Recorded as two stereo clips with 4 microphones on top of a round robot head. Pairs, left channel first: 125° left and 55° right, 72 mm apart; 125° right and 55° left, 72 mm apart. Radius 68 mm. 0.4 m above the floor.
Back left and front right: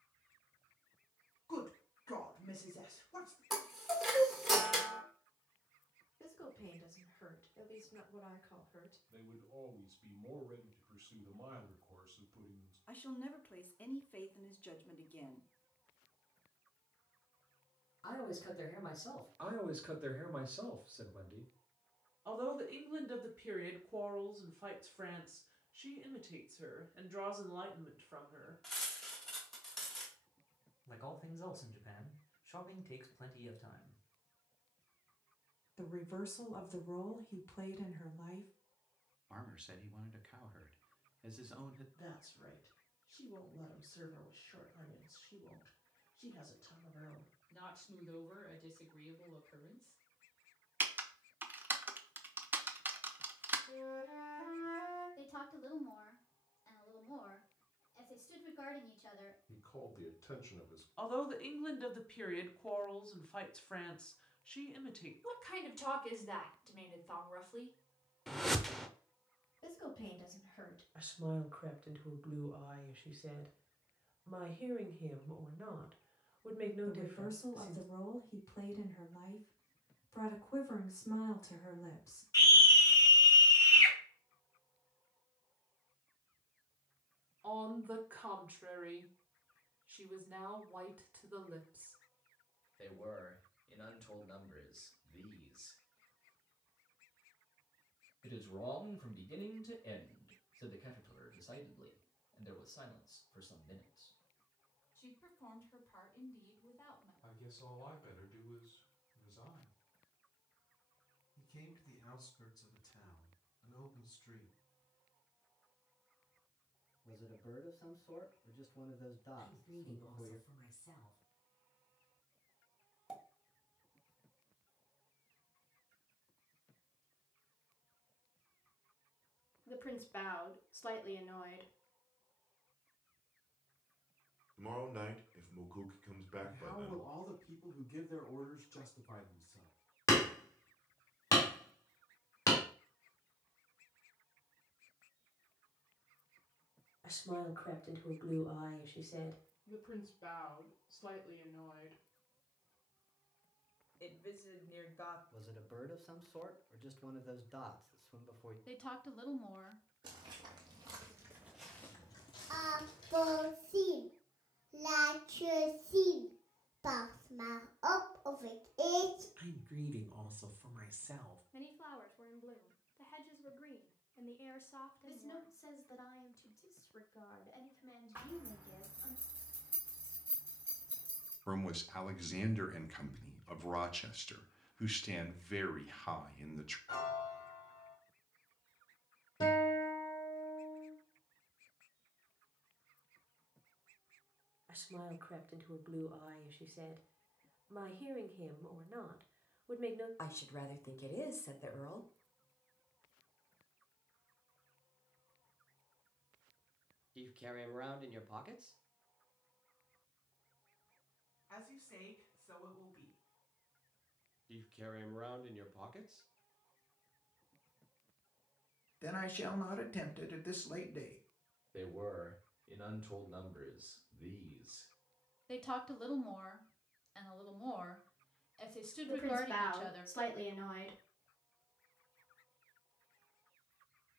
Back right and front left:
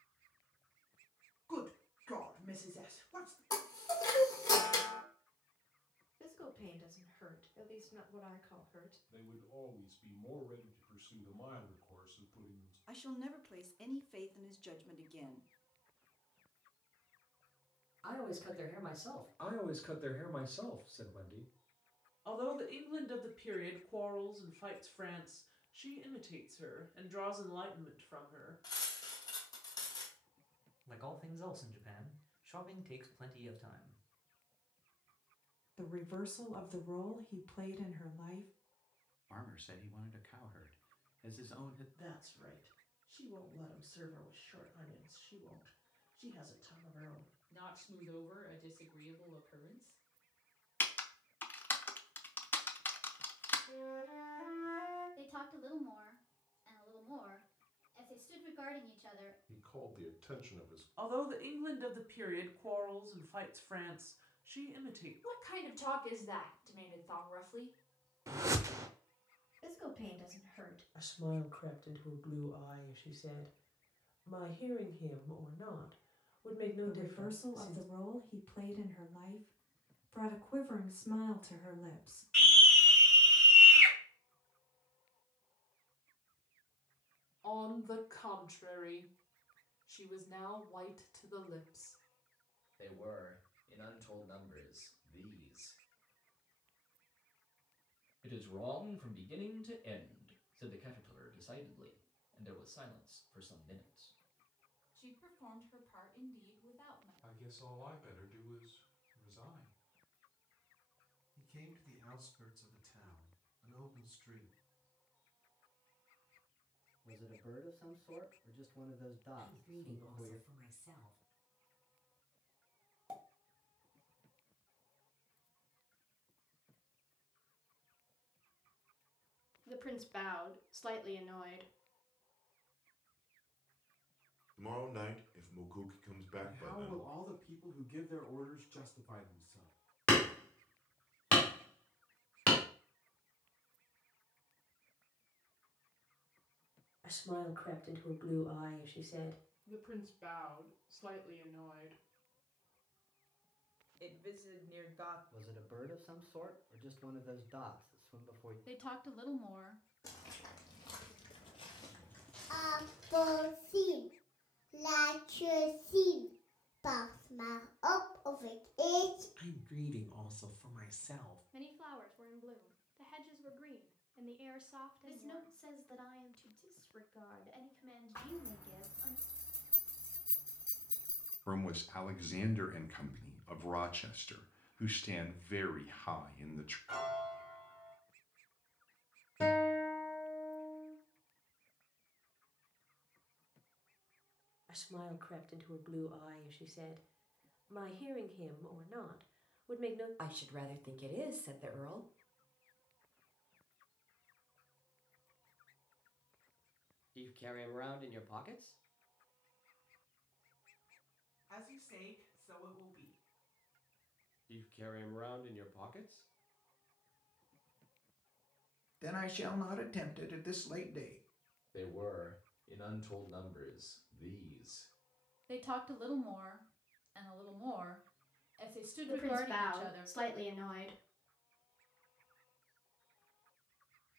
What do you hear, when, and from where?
1.5 s a woman speaking: 165° left, 3 m
3.5 s a chime: 140° right, 1.2 m
6.2 s a woman speaking: 165° left, 2 m
9.1 s a man speaking: 85° right, 1.5 m
12.9 s a woman speaking: 155° left, 0.8 m
18.0 s a man speaking: 140° left, 2.5 m
19.4 s a man speaking: 100° right, 1.5 m
22.2 s a woman speaking: 35° right, 1.5 m
28.6 s cutlery clinking: 150° right, 1.1 m
30.9 s a man speaking: 130° left, 1.5 m
35.8 s a woman speaking: 170° left, 1.5 m
39.3 s a man speaking: 110° right, 0.9 m
42.0 s a woman speaking: 175° left, 1.7 m
47.5 s a woman speaking: 170° right, 1.8 m
50.8 s typing on a keyboard: 90° right, 0.7 m
53.7 s a flute: 170° left, 3 m
55.2 s a woman speaking: 165° left, 3 m
59.5 s a man speaking: 125° left, 1.7 m
61.0 s a woman speaking: 60° left, 1.0 m
65.2 s a woman speaking: 150° right, 1.5 m
68.3 s a whoosh: 40° left, 0.6 m
69.6 s a woman speaking: 140° left, 3.5 m
71.0 s a woman speaking: 125° right, 1.3 m
76.8 s a woman speaking: 170° left, 2.5 m
82.3 s a scream: 145° left, 2 m
87.4 s a woman speaking: 115° right, 1.2 m
92.8 s a man speaking: 160° right, 1.8 m
98.2 s a man speaking: 155° left, 2.5 m
105.0 s a woman speaking: straight behind, 2 m
107.2 s a woman speaking: 150° left, 3 m
111.4 s a man speaking: 145° left, 3 m
117.0 s a man speaking: 145° left, 2.5 m
119.4 s a woman speaking: 140° left, 2.5 m
123.1 s a pop: straight ahead, 1.4 m
129.7 s a woman speaking: 155° left, 1.1 m
134.6 s a man speaking: 15° right, 1.2 m
136.4 s a man speaking: 170° left, 2.0 m
140.1 s hammering: 165° left, 1.8 m
147.0 s a woman speaking: 175° left, 1.8 m
149.7 s a woman speaking: 135° left, 3 m
154.0 s a woman speaking: 105° left, 0.9 m
155.3 s a man speaking: 35° left, 1.0 m
158.7 s a woman speaking: straight behind, 0.8 m
160.0 s footsteps: 80° right, 1.2 m; by 163.5 s 130° left, 1.3 m
162.5 s singing: 85° right, 1.0 m
169.4 s a woman speaking: 70° right, 1.0 m
171.5 s a woman speaking: 115° left, 0.9 m
175.0 s a woman speaking: 155° left, 1.4 m
178.2 s a zipper: 95° right, 1.5 m
181.5 s a man speaking: 145° right, 0.8 m
186.9 s a piano: 140° left, 1.6 m
189.4 s a guitar: 160° left, 3 m
194.7 s a woman speaking: 20° right, 1.0 m
200.2 s a woman speaking: 110° left, 0.9 m
207.2 s a man speaking: 105° right, 0.8 m
211.5 s a woman speaking: 175° right, 2.5 m
214.5 s a man speaking: 125° right, 0.8 m
219.0 s a man speaking: 175° left, 1.2 m
221.7 s a man speaking: 120° right, 1.2 m
225.5 s a woman speaking: 60° left, 1.0 m
229.0 s a woman speaking: straight behind, 1.7 m